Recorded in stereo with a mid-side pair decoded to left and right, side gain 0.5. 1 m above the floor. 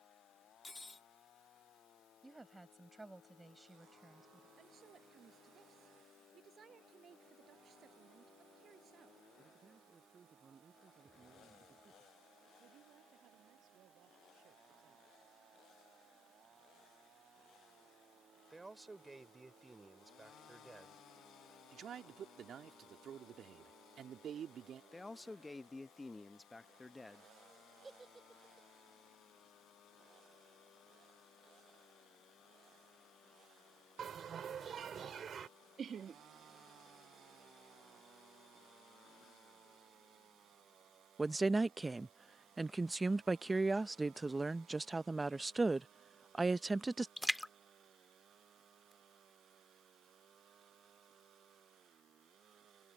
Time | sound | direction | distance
0.6 | cutlery clinking | 15° left | ?
2.2 | a woman speaking | 15° right | ?
4.6 | a woman speaking | 50° right | ?
9.4 | a man speaking | 40° right | ?
11.1 | an explosion | 30° right | ?
12.6 | a woman speaking | 65° right | ?
18.5 | a man speaking | 20° right | ?
21.7 | a man speaking | 55° right | ?
24.9 | a man speaking | 15° left | ?
27.8 | a giggle | 25° right | ?
34.0 | a bell | 50° right | ?
35.8 | laughter | 50° right | ?
41.2 | a woman speaking | 25° right | ?
47.2 | a splash | 5° left | ?